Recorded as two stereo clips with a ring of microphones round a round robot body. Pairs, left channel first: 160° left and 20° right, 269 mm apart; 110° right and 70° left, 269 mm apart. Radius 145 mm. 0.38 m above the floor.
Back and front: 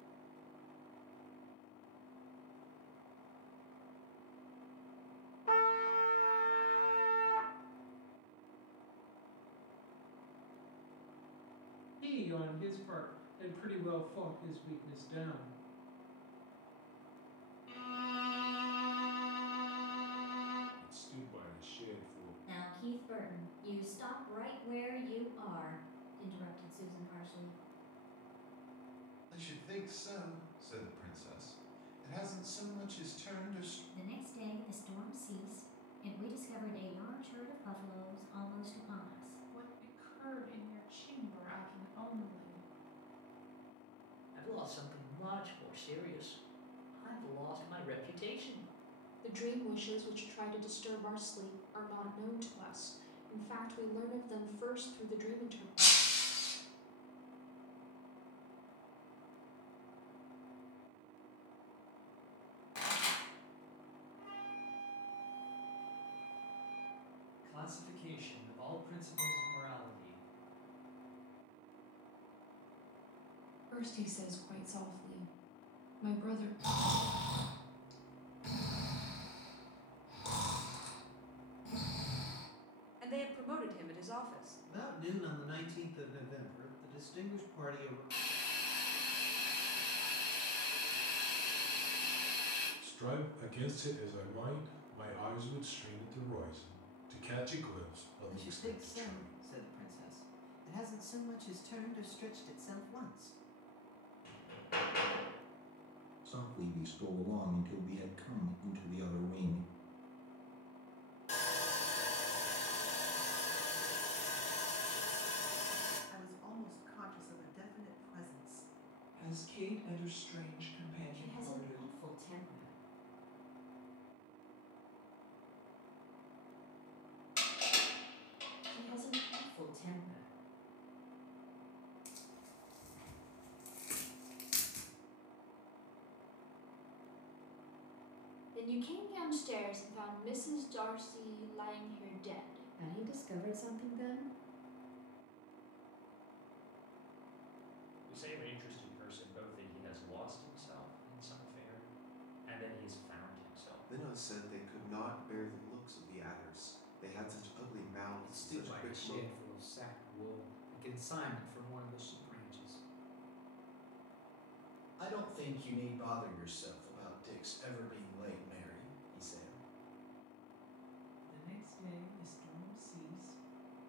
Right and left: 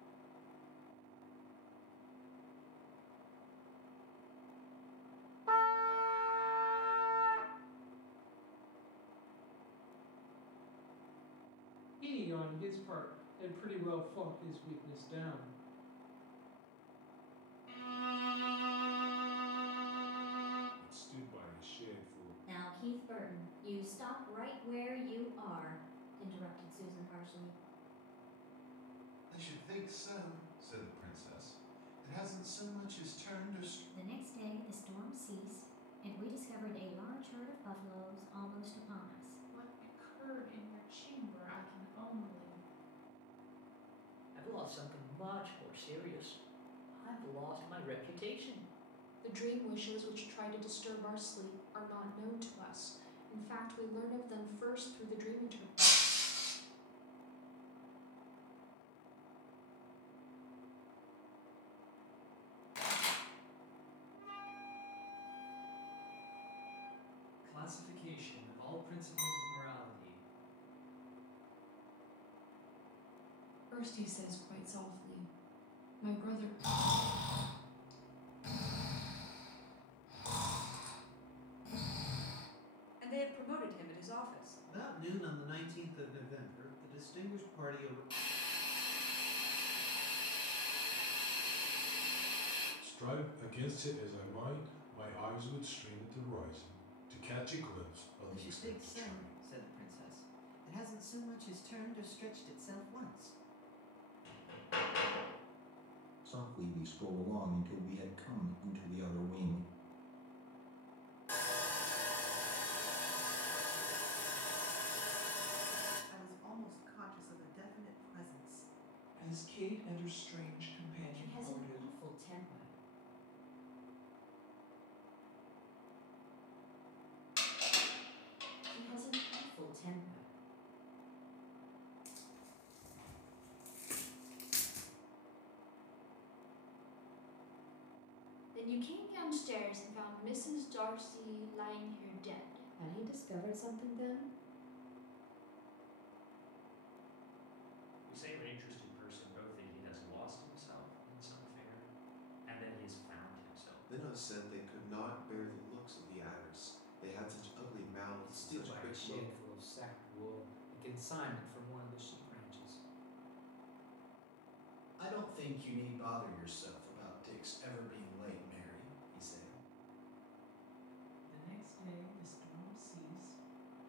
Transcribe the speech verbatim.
He, on his part, had pretty well fought his weakness down. It stood by the shed for... Now, Keith Burton, you stop right where you are, interrupted Susan harshly. I should think so, said the princess. It hasn't so much as turned or... The next day, the storm ceased, and we discovered a large herd of buffaloes almost upon us. What occurred in your chamber, I can only... I've lost something much more serious. I've lost my reputation. The dream wishes which try to disturb our sleep are not known to us. In fact, we learn of them first through the dream interpreter. Classification of all principles of morality. First he says quite softly, my brother... And they had promoted him at his office. About noon on the nineteenth of November, the distinguished party over... Strive against it as I might, my eyes would strain at the horizon to catch a glimpse of the expected so, said the princess. It hasn't so much as turned or stretched itself once. Softly we stole along until we had come into the other wing. I was almost conscious of a definite presence. As Kate and her strange companion She has an awful temper. She has an awful temper. Then you came downstairs and found Missus Darcy lying here dead. Had you discovered something then? You say you're an interesting person both that he has lost himself in some affair and that he has found himself. Then I said they could not bear the looks of the adders. They had such ugly mouths, such like quick a shed look. Full of sacked wool, a consignment from one of the sheep ranches. I don't think you need bother yourself about Dick's ever being late, Mary, he said. The next day, the storm ceased,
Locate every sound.
5.5 s a trumpet: 125° left, 0.7 m
12.0 s a woman speaking: straight behind, 1.6 m
17.7 s a violin: 170° right, 1.0 m
20.8 s a man speaking: 20° left, 1.0 m
22.4 s a woman speaking: 160° left, 1.3 m
29.3 s a man speaking: 70° left, 1.6 m
33.9 s a woman speaking: 155° left, 1.7 m
39.5 s a woman speaking: 170° right, 1.8 m
44.4 s a man speaking: 145° left, 1.3 m
49.2 s a woman speaking: 145° right, 1.2 m
55.8 s breaking glass: 145° left, 1.3 m
62.8 s a pop: 155° right, 1.5 m
64.1 s a flute: 155° right, 2.5 m
67.4 s a man speaking: 120° right, 1.3 m
69.2 s a clink: 170° right, 2 m
73.7 s a woman speaking: 160° right, 1.7 m
76.6 s snoring: 150° right, 1.4 m
83.0 s a woman speaking: 110° right, 1.0 m
84.7 s a man speaking: 170° right, 1.8 m
88.1 s a hiss: 175° right, 1.2 m
92.8 s a man speaking: 10° right, 1.5 m
98.3 s a man speaking: 170° right, 1.9 m
104.2 s hammering: 150° right, 1.1 m
106.2 s a man speaking: 15° left, 1.1 m
111.3 s sawing: 175° left, 0.7 m
116.1 s a woman speaking: 65° left, 1.8 m
119.2 s a woman speaking: 170° right, 1.4 m
121.1 s a woman speaking: 175° left, 2 m
127.4 s crushing: 145° right, 1.8 m
128.7 s a woman speaking: 175° right, 1.3 m
132.1 s tearing paper: straight behind, 1.2 m
138.6 s a woman speaking: 140° right, 1.1 m
142.8 s a woman speaking: 10° left, 0.9 m
148.1 s a man speaking: 140° right, 1.7 m
153.9 s a man speaking: 140° right, 0.8 m
158.2 s a man speaking: 170° right, 1.1 m
165.0 s a man speaking: 150° right, 1.5 m
171.3 s a woman speaking: 75° left, 1.6 m